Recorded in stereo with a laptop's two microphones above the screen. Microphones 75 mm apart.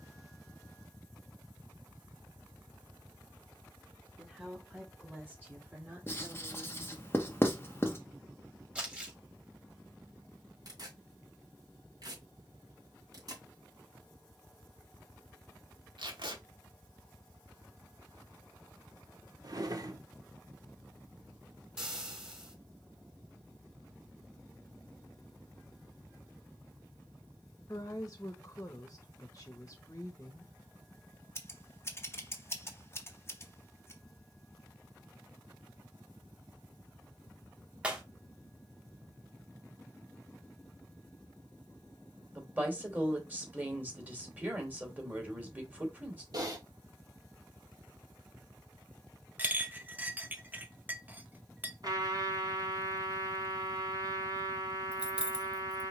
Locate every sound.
4.2 s a woman speaking: 10° right (ahead or behind), 3 m; by 7.1 s 35° right (ahead or behind), 1.7 m
6.1 s writing: 30° left (ahead or behind), 0.8 m
8.8 s crumpling: 15° right (ahead or behind), 2.5 m
10.7 s tearing paper: 55° right (ahead or behind), 2.5 m
16.0 s tape being pulled: 75° right (ahead or behind), 1.2 m
19.4 s a drawer: 50° right (ahead or behind), 0.7 m
21.8 s frying: 10° right (ahead or behind), 3 m
27.7 s a woman speaking: 35° left (ahead or behind), 0.8 m
31.4 s scissors: 35° left (ahead or behind), 0.5 m
37.8 s breaking glass: 15° right (ahead or behind), 1.1 m
42.4 s a woman speaking: 20° right (ahead or behind), 2.5 m
46.3 s typing on a keyboard: 55° right (ahead or behind), 1.6 m
49.4 s a clink: 20° right (ahead or behind), 0.5 m
51.8 s a trumpet: 55° right (ahead or behind), 2.5 m
54.9 s keys jangling: 10° right (ahead or behind), 0.7 m